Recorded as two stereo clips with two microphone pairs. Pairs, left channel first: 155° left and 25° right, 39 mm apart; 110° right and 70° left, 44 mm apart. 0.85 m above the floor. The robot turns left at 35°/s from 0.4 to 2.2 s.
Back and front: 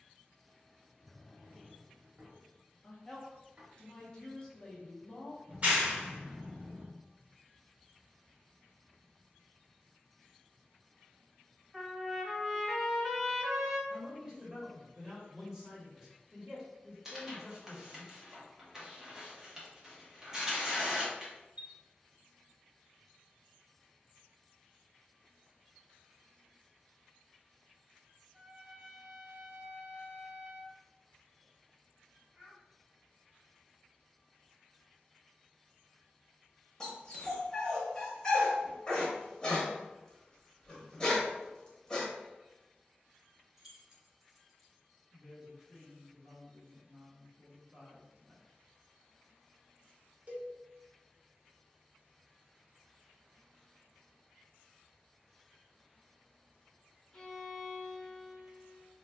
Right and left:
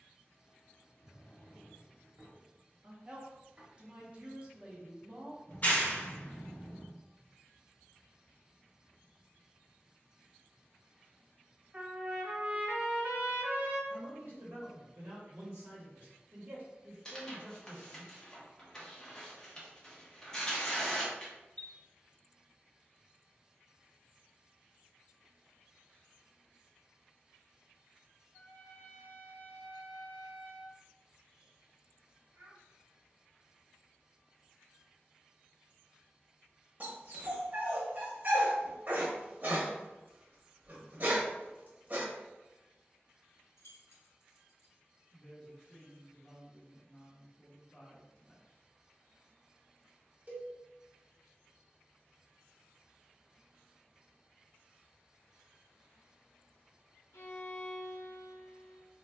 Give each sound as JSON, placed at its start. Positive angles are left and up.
{"t": 1.0, "sound": "a drawer", "azimuth_deg": 65, "distance_m": 1.0}
{"t": 2.8, "sound": "a woman speaking", "azimuth_deg": 105, "distance_m": 0.7}
{"t": 5.5, "sound": "a clap", "azimuth_deg": -70, "distance_m": 0.9}
{"t": 11.7, "sound": "a trumpet", "azimuth_deg": 60, "distance_m": 0.7}
{"t": 13.9, "sound": "a man speaking", "azimuth_deg": 45, "distance_m": 1.0}
{"t": 17.1, "sound": "tearing paper", "azimuth_deg": -80, "distance_m": 0.8}
{"t": 21.6, "sound": "a chime", "azimuth_deg": -60, "distance_m": 0.7}
{"t": 28.3, "sound": "a trumpet", "azimuth_deg": -105, "distance_m": 0.6}
{"t": 32.3, "sound": "a child speaking", "azimuth_deg": 35, "distance_m": 1.3}
{"t": 36.8, "sound": "a dog barking", "azimuth_deg": 90, "distance_m": 0.8}
{"t": 43.6, "sound": "keys jangling", "azimuth_deg": -110, "distance_m": 0.6}
{"t": 45.1, "sound": "a woman speaking", "azimuth_deg": -80, "distance_m": 0.9}
{"t": 50.3, "sound": "a cowbell", "azimuth_deg": 20, "distance_m": 0.7}
{"t": 57.1, "sound": "a violin", "azimuth_deg": -135, "distance_m": 0.6}